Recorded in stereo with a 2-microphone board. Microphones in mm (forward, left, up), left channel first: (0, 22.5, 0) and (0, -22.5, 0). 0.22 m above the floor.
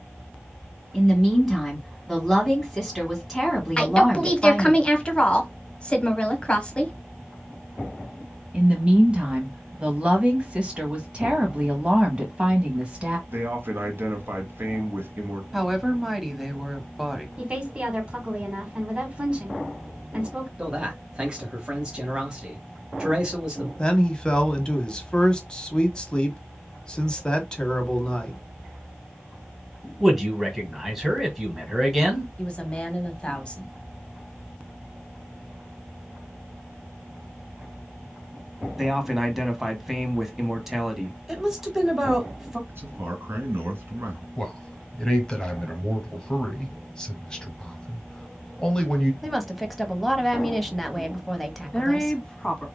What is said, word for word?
In the meantime, the loving sister was terribly alarmed. I don't believe they're coming after all, said Marilla crossly. In the meantime, the loving sister was terribly alarmed at finding the staff. They often identified fame with immortality. However mighty they were of body. He faced the other pluckily enough and without flinching, and spoke. So that, thanks to her friend's generosity, Teresa was the... Then he fell into his first sweet sleep since that terrible night. Would you recognize her if you met her again? He was a man in a thousand. They often identified fame with immortality. It must have been about... It's a far cry north to Mount. Well, it ain't that I'm in a mortal hurry, said Mister Boffin. Only when you... They must have fixed up a lot of ammunition that way before they tackled us. Very proper.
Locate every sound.
0.9 s a woman speaking: 5° right (ahead or behind), 1.8 m
3.8 s a woman speaking: 25° left (ahead or behind), 1.2 m
8.5 s a woman speaking: 25° right (ahead or behind), 1.0 m
13.3 s a man speaking: 50° right (ahead or behind), 1.8 m
15.5 s a woman speaking: 5° right (ahead or behind), 1.1 m
17.4 s a woman speaking: 25° right (ahead or behind), 1.4 m
20.6 s a man speaking: 15° right (ahead or behind), 1.3 m
23.8 s a man speaking: 15° left (ahead or behind), 1.2 m
30.0 s a man speaking: centre (ahead or behind), 1.9 m
32.4 s a woman speaking: 20° left (ahead or behind), 1.5 m
38.8 s a man speaking: 10° right (ahead or behind), 1.2 m
41.3 s a woman speaking: 10° right (ahead or behind), 1.8 m
42.7 s a man speaking: 55° right (ahead or behind), 2.5 m
44.4 s a man speaking: 20° left (ahead or behind), 1.2 m
49.2 s a woman speaking: centre (ahead or behind), 1.0 m
51.7 s a woman speaking: 15° left (ahead or behind), 1.3 m